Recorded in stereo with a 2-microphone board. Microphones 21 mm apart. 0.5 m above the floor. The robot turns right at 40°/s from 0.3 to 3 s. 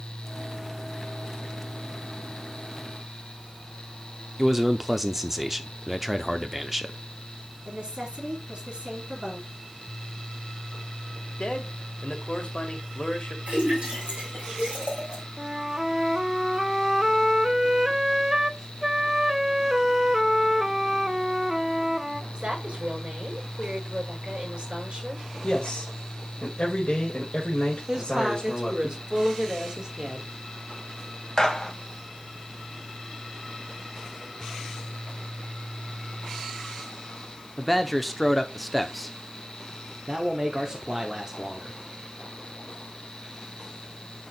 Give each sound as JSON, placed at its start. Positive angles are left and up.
{"t": 4.4, "sound": "a man speaking", "side_deg": -15, "distance_m": 0.7}
{"t": 7.7, "sound": "a woman speaking", "side_deg": -80, "distance_m": 4.5}
{"t": 11.4, "sound": "a man speaking", "side_deg": 55, "distance_m": 1.7}
{"t": 13.5, "sound": "a splash", "side_deg": -90, "distance_m": 5.5}
{"t": 15.4, "sound": "a flute", "side_deg": -25, "distance_m": 0.5}
{"t": 22.3, "sound": "a woman speaking", "side_deg": -80, "distance_m": 6.5}
{"t": 25.4, "sound": "a man speaking", "side_deg": 60, "distance_m": 2.0}
{"t": 27.9, "sound": "a woman speaking", "side_deg": -40, "distance_m": 1.5}
{"t": 31.4, "sound": "a gunshot", "side_deg": 40, "distance_m": 1.7}
{"t": 37.6, "sound": "a man speaking", "side_deg": 0, "distance_m": 0.8}
{"t": 40.1, "sound": "a man speaking", "side_deg": -35, "distance_m": 0.8}